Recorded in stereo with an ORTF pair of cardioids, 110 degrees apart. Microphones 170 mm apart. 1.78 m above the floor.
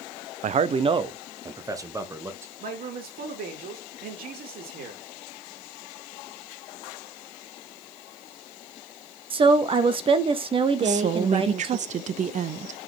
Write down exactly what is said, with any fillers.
I hardly know. And Professor Bumper looked. My room is full of angels, and Jesus is here. So I will spend this snowy day soul in may be trusted to the end.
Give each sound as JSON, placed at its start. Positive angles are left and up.
{"t": 0.4, "sound": "a man speaking", "azimuth_deg": -45, "distance_m": 0.5}
{"t": 2.6, "sound": "a man speaking", "azimuth_deg": -60, "distance_m": 2.5}
{"t": 9.3, "sound": "a woman speaking", "azimuth_deg": -30, "distance_m": 0.9}
{"t": 10.8, "sound": "a woman speaking", "azimuth_deg": -45, "distance_m": 0.8}